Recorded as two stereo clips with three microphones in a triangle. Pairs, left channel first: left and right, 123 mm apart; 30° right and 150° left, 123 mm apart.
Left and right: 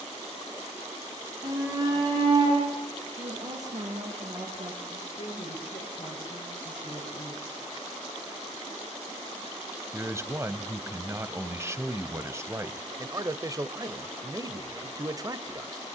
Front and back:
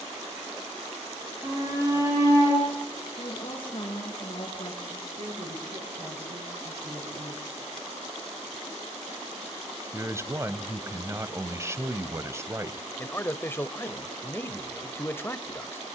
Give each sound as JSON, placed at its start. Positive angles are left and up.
{"t": 1.4, "sound": "a shout", "azimuth_deg": -150, "distance_m": 9.0}
{"t": 3.1, "sound": "a woman speaking", "azimuth_deg": -75, "distance_m": 5.5}
{"t": 5.1, "sound": "a woman speaking", "azimuth_deg": 130, "distance_m": 6.0}
{"t": 9.9, "sound": "a man speaking", "azimuth_deg": -150, "distance_m": 1.2}
{"t": 13.0, "sound": "a man speaking", "azimuth_deg": -80, "distance_m": 1.0}